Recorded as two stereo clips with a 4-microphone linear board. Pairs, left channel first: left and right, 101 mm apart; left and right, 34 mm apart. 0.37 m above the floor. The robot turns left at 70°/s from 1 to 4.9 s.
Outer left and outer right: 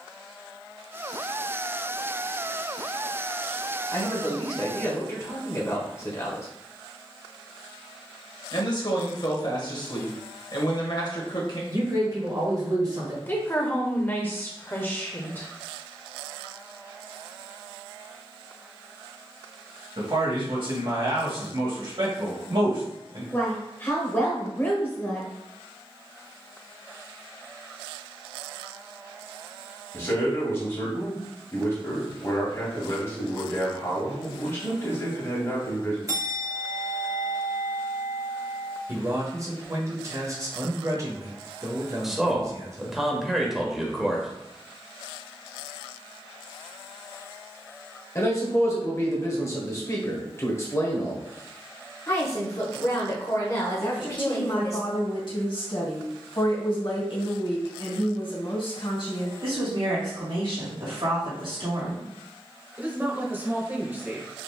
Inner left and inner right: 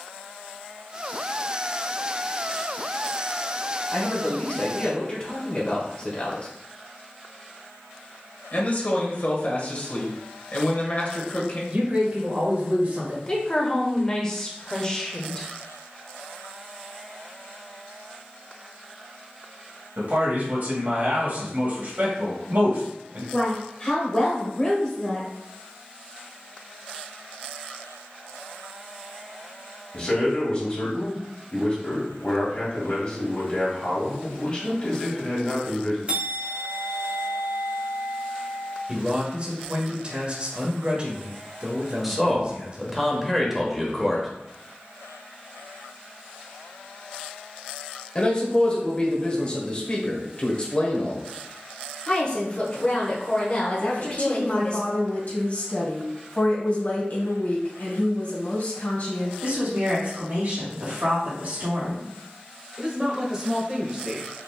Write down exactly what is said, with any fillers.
I haven't the least idea what you're talking about, said Alice. And the scolding fell fast asleep, and when the master cook came... You great people always lose something. Take her home, nice prescient. The party's what's in my house is most respectful. Most. Why, how well the room's done. Senator wasn't certain. He whispered, when our path had led us into a damp hollow, which looked as if it had not been written. He wrought his appointed tasks ungrudgingly, though without... So, Tom Perry told you, of course. And I suppose it will be the business of the speaker to explain all. Hyacinth looked round at Coronel as after killing my father went to his study, for it was late in the week, and he was a most conscientious... This was mere exclamation, the froth of the storm. It is not like a small thing, you see.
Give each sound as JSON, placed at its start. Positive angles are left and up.
{"t": 3.9, "sound": "a man speaking", "azimuth_deg": 135, "distance_m": 1.2}
{"t": 8.5, "sound": "a man speaking", "side_deg": 50, "distance_m": 1.2}
{"t": 11.7, "sound": "a man speaking", "side_deg": -40, "distance_m": 1.5}
{"t": 13.3, "sound": "a woman speaking", "side_deg": 20, "distance_m": 0.8}
{"t": 20.0, "sound": "a man speaking", "side_deg": -55, "distance_m": 1.7}
{"t": 23.3, "sound": "a woman speaking", "side_deg": 20, "distance_m": 1.1}
{"t": 29.9, "sound": "a man speaking", "side_deg": 25, "distance_m": 2.0}
{"t": 36.1, "sound": "a bell", "side_deg": -35, "distance_m": 1.1}
{"t": 38.9, "sound": "a man speaking", "side_deg": -30, "distance_m": 1.0}
{"t": 42.0, "sound": "a man speaking", "side_deg": -5, "distance_m": 1.0}
{"t": 48.1, "sound": "a man speaking", "side_deg": 30, "distance_m": 1.3}
{"t": 52.1, "sound": "a woman speaking", "side_deg": 30, "distance_m": 1.1}
{"t": 53.8, "sound": "a woman speaking", "side_deg": 50, "distance_m": 2.0}
{"t": 59.4, "sound": "a woman speaking", "side_deg": -55, "distance_m": 2.0}
{"t": 62.8, "sound": "a woman speaking", "side_deg": -20, "distance_m": 1.2}